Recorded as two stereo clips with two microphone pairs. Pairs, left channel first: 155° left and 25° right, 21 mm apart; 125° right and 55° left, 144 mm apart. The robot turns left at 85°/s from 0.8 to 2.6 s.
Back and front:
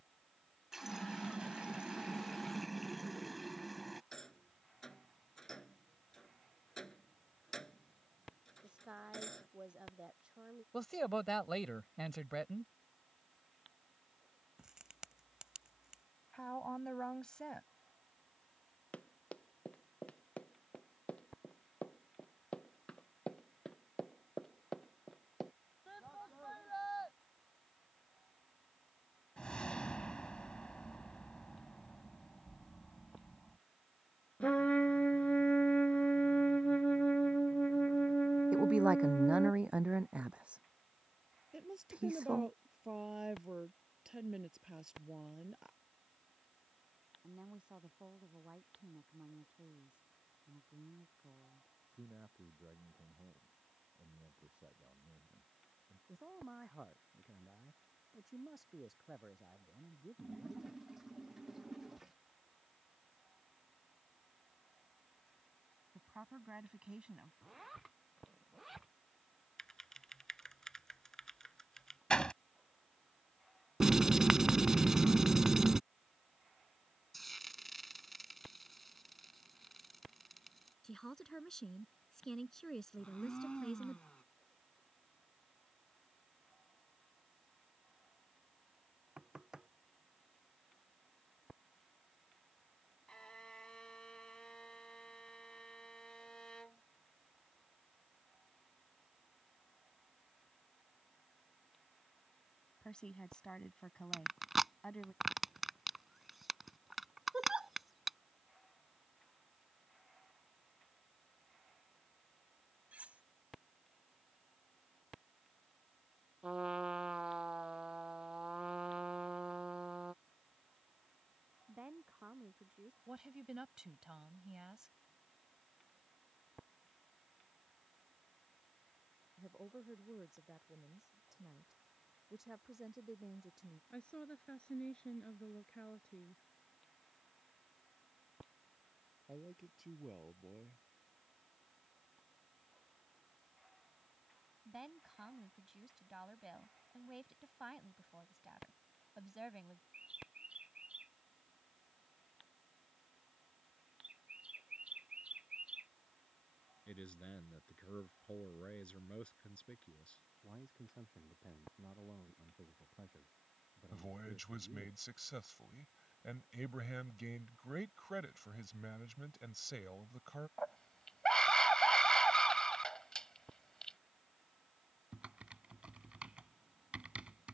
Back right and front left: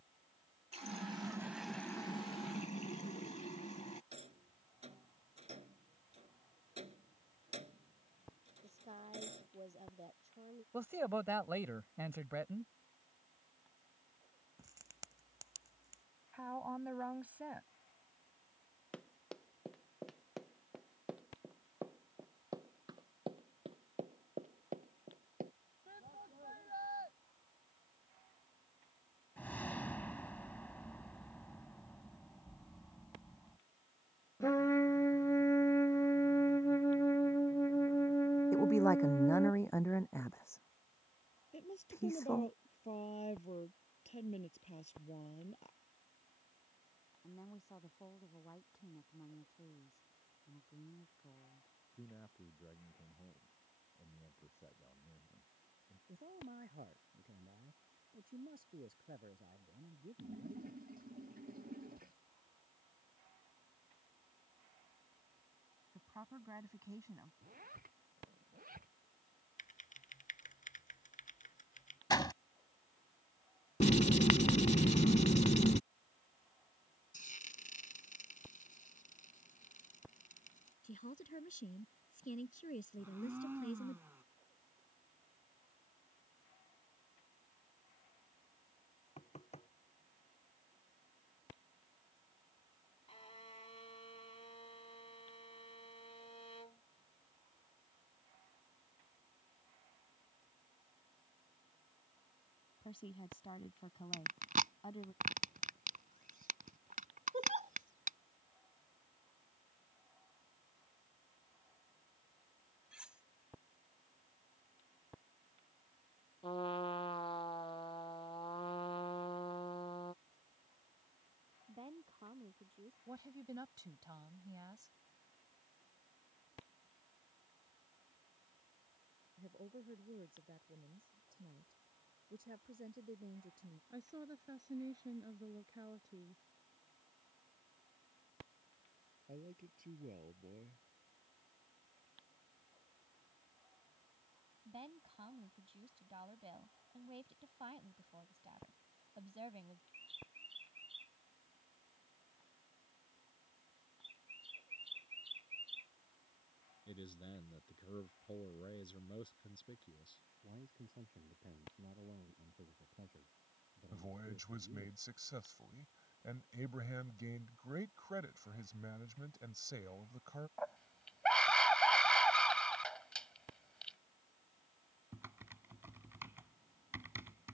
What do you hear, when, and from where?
0.7 s a running tap: 40° left; by 4.0 s 110° right
4.1 s a rattle: 95° left
8.6 s a woman speaking: 15° left
10.7 s a man speaking: 105° left
14.6 s a crack: 10° left
16.3 s a woman speaking: 130° left
18.9 s running footsteps: 155° left; by 25.5 s 70° left
25.9 s a shout: 70° left
29.4 s a whoosh: 160° left
34.4 s a trumpet: 170° left
38.5 s a woman speaking: 50° right
41.5 s a woman speaking: 85° right
47.2 s a woman speaking: 55° right
51.9 s a man speaking: 50° right
56.1 s a man speaking: 60° left
60.2 s a splash: 50° left
66.0 s a woman speaking: 5° right
67.4 s a zipper: 60° left
69.6 s typing on a keyboard: 140° right
72.1 s a door slam: 175° right
73.8 s writing: 85° right
77.1 s frying: 120° right
80.8 s a woman speaking: 135° right
83.0 s a blender: 130° left
89.2 s knocking: 80° right
93.1 s a violin: 160° right
102.8 s a woman speaking: 165° right
104.1 s crushing: 60° left
107.3 s a giggle: 20° left
112.9 s cutlery clinking: 25° right
116.4 s a trumpet: 70° right
121.7 s a woman speaking: 5° left
123.1 s a woman speaking: 15° left
129.4 s a woman speaking: 50° left
133.9 s a woman speaking: 120° left
139.3 s a man speaking: 55° left
144.7 s a woman speaking: 40° left
149.9 s a bird: 10° left
156.9 s a man speaking: 175° right
160.4 s a man speaking: 45° left
163.9 s a man speaking: 55° left
170.6 s a scream: 155° left
175.1 s typing on a keyboard: 15° right